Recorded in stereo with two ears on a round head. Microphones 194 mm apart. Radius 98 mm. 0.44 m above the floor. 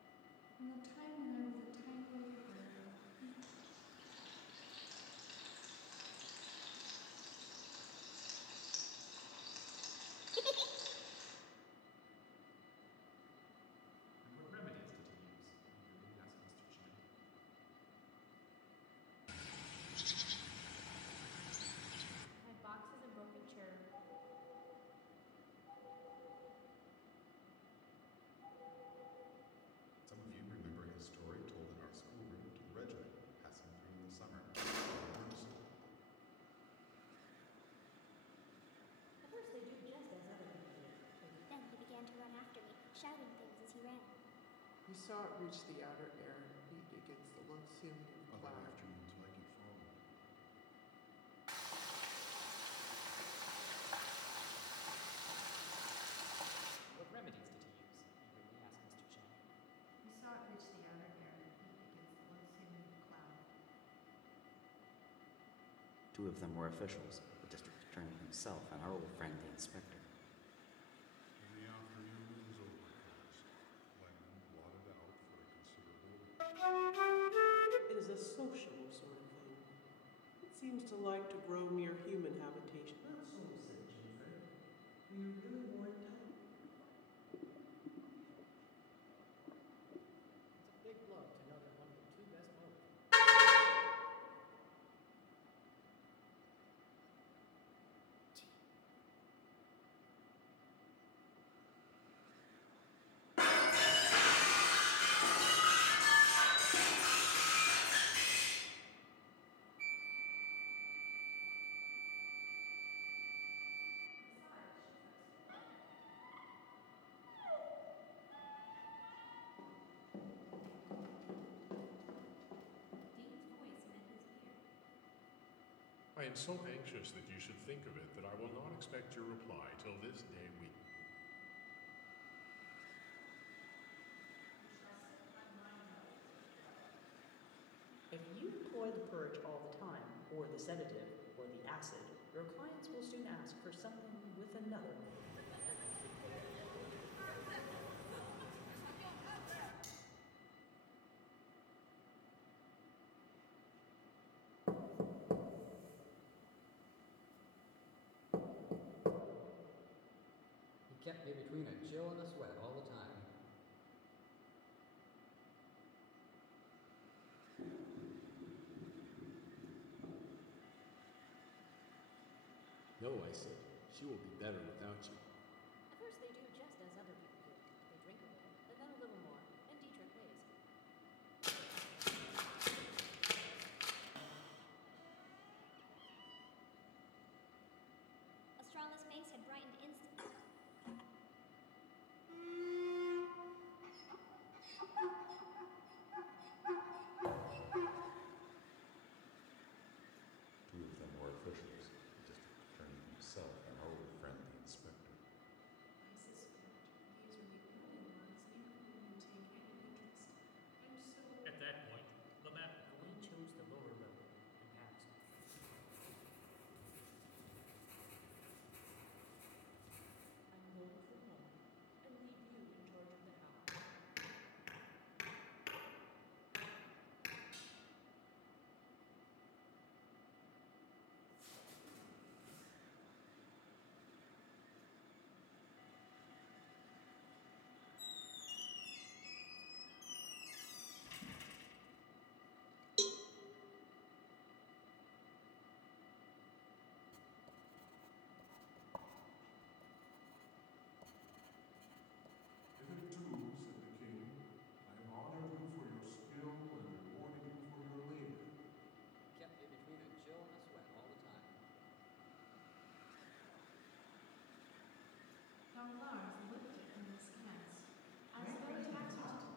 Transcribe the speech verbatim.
From the time when I was a tiny little girl. And what remedies did he use? Eagerly asked Mister Chin. I had boxes and broken chair. Some of you remember his story told in our schoolroom to the regiment, passing through in the summer. At first they do just as other people do. Then he began to run after me, shouting things as he ran. We saw it reach the outer air and beat against the low ceiling of cloud. Other afternoons like it followed. What remedies did he use? Eagerly asked Mister Chen. We saw it reach the outer air and beat against the low ceiling of cloud. Two of them were officials, the district attorney himself and our old friend the inspector. In the afternoon it was overcast. Lightning blotted out for a considerable... It is a social sort of thing. It seems to like to grow near human habitation. Not so, said Jennifer. Do you really want time? Big blow to know that one of the two best mowers. I am so anxious that you should think of it that I will not expect your reply till this day week. If you employ the purge all the time, or the sedative, or the acid, your clients will soon ask for someone with another. Kept me between a chill and a sweat all the time. No, I said. She will be better without you. At first they do just as other people do. They drink a little, and then a little more, and Dietrich pays. Astralis mace had brightened instantly. Two of them were officials, the district attorney himself and our old friend the inspector. I suspect these are the only ones in whom you take any interest. I'm so... At that point, the map only chose the lower road and passed. I'm going from home and leave you in charge of the house. Hitherto, said the king, I have honored you for your skill and rewarded you for your labor. Kept me between a chill and a sweat all the time. Now Lars looked at him askance, as though taxed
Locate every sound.
0.6 s a woman speaking: 40° left (ahead or behind), 2.5 m
3.4 s frying: centre (ahead or behind), 4 m
10.4 s a giggle: 5° right (ahead or behind), 0.8 m
14.2 s a man speaking: 65° left (ahead or behind), 4 m
19.3 s a bird: 20° left (ahead or behind), 0.8 m
22.4 s a woman speaking: 25° right (ahead or behind), 1.8 m
23.9 s a phone ringing: 15° left (ahead or behind), 5 m
30.1 s a man speaking: 50° left (ahead or behind), 2.5 m
34.5 s a gunshot: 50° right (ahead or behind), 2 m
39.2 s a woman speaking: 25° right (ahead or behind), 1.8 m
41.5 s a woman speaking: 25° left (ahead or behind), 1.0 m
44.9 s a woman speaking: 20° left (ahead or behind), 1.0 m
48.3 s a man speaking: 45° left (ahead or behind), 2 m
51.5 s frying: 20° right (ahead or behind), 1.2 m
56.9 s a man speaking: 20° left (ahead or behind), 1.5 m
60.0 s a woman speaking: 55° right (ahead or behind), 3 m
66.1 s a man speaking: 5° left (ahead or behind), 0.9 m
71.4 s a man speaking: 60° left (ahead or behind), 1.5 m
76.4 s a flute: 85° left, 0.5 m
77.9 s a woman speaking: 30° left (ahead or behind), 1.1 m
83.0 s a woman speaking: 60° left (ahead or behind), 2.5 m
86.3 s boiling: 20° left (ahead or behind), 0.7 m
90.6 s a man speaking: 30° right (ahead or behind), 1.6 m
93.1 s a car horn: 60° left (ahead or behind), 3 m
98.3 s whispering: 20° left (ahead or behind), 1.2 m
103.4 s breaking glass: 45° left (ahead or behind), 6 m
109.8 s a flute: 45° right (ahead or behind), 1.0 m
114.2 s a woman speaking: 35° right (ahead or behind), 3.5 m
115.5 s a squeak: 60° right (ahead or behind), 1.4 m
119.6 s running footsteps: 15° left (ahead or behind), 4.5 m; by 123.0 s 25° left (ahead or behind), 3 m
123.2 s a woman speaking: 25° left (ahead or behind), 3.5 m
126.2 s a man speaking: 35° left (ahead or behind), 1.3 m
130.8 s a flute: 50° left (ahead or behind), 5 m
134.6 s a woman speaking: 30° left (ahead or behind), 6 m
138.1 s a woman speaking: 20° left (ahead or behind), 1.7 m
145.0 s laughter: 35° right (ahead or behind), 1.3 m
149.8 s cutlery clinking: 20° right (ahead or behind), 5.5 m
154.7 s knocking: 40° right (ahead or behind), 0.6 m
160.9 s a man speaking: 20° right (ahead or behind), 1.2 m
167.6 s tapping: 50° right (ahead or behind), 2.5 m
173.0 s a man speaking: 20° right (ahead or behind), 0.7 m
175.9 s a woman speaking: 20° left (ahead or behind), 1.4 m
181.4 s crumpling: 15° left (ahead or behind), 1.3 m
184.0 s a cupboard door: 30° right (ahead or behind), 0.8 m
188.6 s a woman speaking: 30° right (ahead or behind), 0.8 m
190.2 s a toilet flushing: 10° left (ahead or behind), 0.6 m
192.3 s a shout: 35° right (ahead or behind), 0.9 m
197.2 s a thud: 5° left (ahead or behind), 1.9 m
200.7 s a man speaking: 50° left (ahead or behind), 1.2 m
206.0 s a woman speaking: 60° left (ahead or behind), 4 m
211.4 s a man speaking: 60° left (ahead or behind), 1.9 m
212.8 s a man speaking: 50° left (ahead or behind), 2 m
215.2 s writing: 10° left (ahead or behind), 3 m
220.5 s a woman speaking: 45° right (ahead or behind), 1.3 m
223.7 s hammering: 55° left (ahead or behind), 3 m
227.5 s dishes clattering: 40° right (ahead or behind), 5 m
231.1 s tape being pulled: 30° right (ahead or behind), 6 m
238.0 s a squeak: 15° left (ahead or behind), 0.6 m
243.0 s a cowbell: 30° right (ahead or behind), 0.6 m
247.1 s writing: 25° right (ahead or behind), 0.7 m
252.8 s a man speaking: 20° left (ahead or behind), 3.5 m
259.2 s a man speaking: centre (ahead or behind), 1.4 m
265.7 s a woman speaking: 25° right (ahead or behind), 4 m
268.4 s a man speaking: 40° right (ahead or behind), 6.5 m